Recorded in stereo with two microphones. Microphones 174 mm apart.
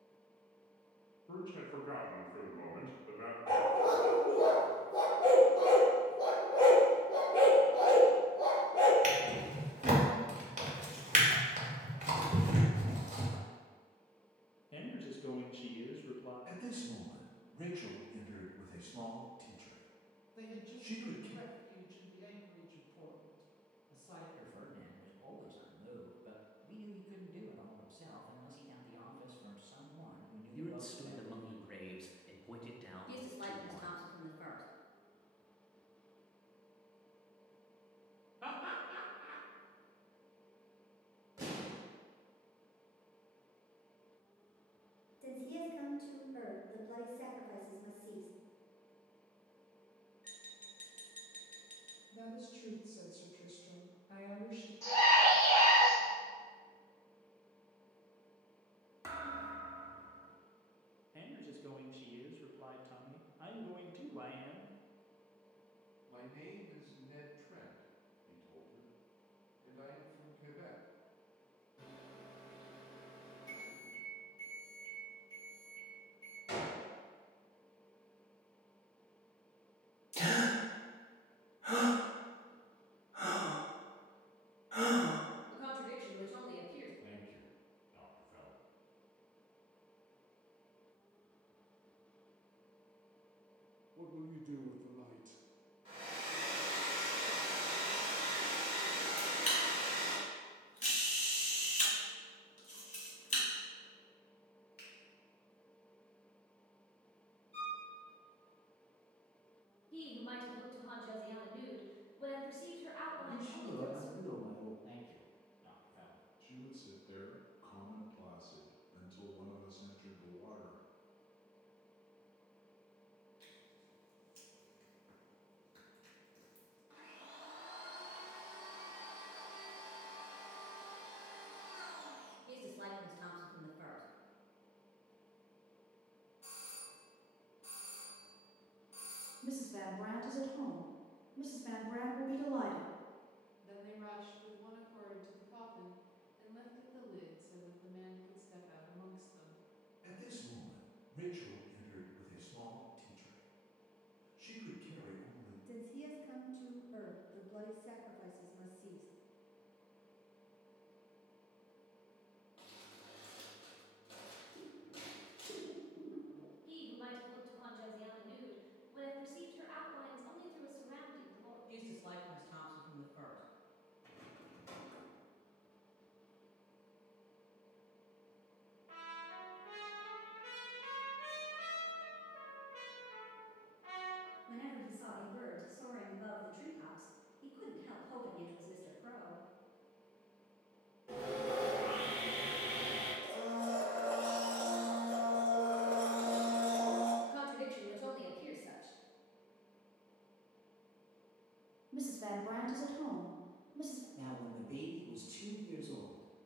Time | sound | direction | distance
1.3 | a man speaking | 25° left (ahead or behind) | 1.2 m
3.5 | a dog barking | 25° left (ahead or behind) | 0.7 m
9.0 | a drawer | 45° right (ahead or behind) | 0.7 m
14.7 | a man speaking | 35° left (ahead or behind) | 0.6 m
16.4 | a man speaking | 25° right (ahead or behind) | 1.7 m
20.4 | a man speaking | 20° left (ahead or behind) | 1.2 m
24.4 | a man speaking | 50° right (ahead or behind) | 0.7 m
30.6 | a man speaking | 5° left (ahead or behind) | 0.5 m
33.1 | a woman speaking | 70° left (ahead or behind) | 0.8 m
38.4 | laughter | 5° right (ahead or behind) | 0.8 m
41.4 | an explosion | 20° right (ahead or behind) | 1.8 m
45.2 | a woman speaking | 60° left (ahead or behind) | 1.0 m
50.2 | tapping | 45° right (ahead or behind) | 0.5 m
52.1 | a woman speaking | 55° left (ahead or behind) | 1.2 m
54.8 | a scream | 15° left (ahead or behind) | 1.8 m
59.0 | a thud | 15° right (ahead or behind) | 0.5 m
61.1 | a man speaking | 15° right (ahead or behind) | 0.5 m
66.1 | a man speaking | 40° right (ahead or behind) | 1.2 m
71.8 | a microwave | 20° left (ahead or behind) | 0.8 m
76.5 | a gunshot | 75° left (ahead or behind) | 1.1 m
80.1 | a gasp | 40° left (ahead or behind) | 1.0 m
85.5 | a woman speaking | 55° left (ahead or behind) | 1.0 m
87.0 | a man speaking | 25° left (ahead or behind) | 1.9 m
94.0 | a man speaking | 45° right (ahead or behind) | 0.5 m
95.8 | a hair dryer | 30° right (ahead or behind) | 1.5 m
99.2 | a camera shutter | 45° left (ahead or behind) | 1.4 m
104.8 | a finger snap | 65° left (ahead or behind) | 1.1 m
107.5 | a violin | 35° left (ahead or behind) | 1.2 m
109.9 | a woman speaking | 35° left (ahead or behind) | 1.2 m
113.2 | a man speaking | 5° right (ahead or behind) | 1.7 m
114.8 | a man speaking | 40° right (ahead or behind) | 0.8 m
116.4 | a man speaking | 30° left (ahead or behind) | 1.5 m
123.4 | tearing paper | 30° right (ahead or behind) | 1.8 m
126.9 | a blender | 10° right (ahead or behind) | 0.9 m
132.5 | a woman speaking | 75° right (ahead or behind) | 0.6 m
136.4 | a doorbell | 40° left (ahead or behind) | 0.6 m
139.4 | a woman speaking | 5° left (ahead or behind) | 1.4 m
143.6 | a woman speaking | 5° right (ahead or behind) | 1.1 m
150.0 | a man speaking | 40° left (ahead or behind) | 1.7 m
155.7 | a woman speaking | 45° left (ahead or behind) | 0.9 m
162.6 | crumpling | 30° left (ahead or behind) | 0.9 m
164.6 | boiling | 45° right (ahead or behind) | 0.8 m
166.7 | a woman speaking | 5° right (ahead or behind) | 1.6 m
171.7 | a woman speaking | 40° left (ahead or behind) | 1.9 m
174.0 | a rattle | 15° left (ahead or behind) | 1.2 m
178.9 | a trumpet | 40° right (ahead or behind) | 0.9 m
184.5 | a woman speaking | 25° right (ahead or behind) | 1.5 m
191.1 | sawing | 15° right (ahead or behind) | 1.6 m
193.2 | a blender | 10° left (ahead or behind) | 0.6 m
197.2 | a woman speaking | 45° left (ahead or behind) | 0.9 m
201.9 | a woman speaking | 25° right (ahead or behind) | 0.7 m
204.2 | a man speaking | 20° right (ahead or behind) | 1.5 m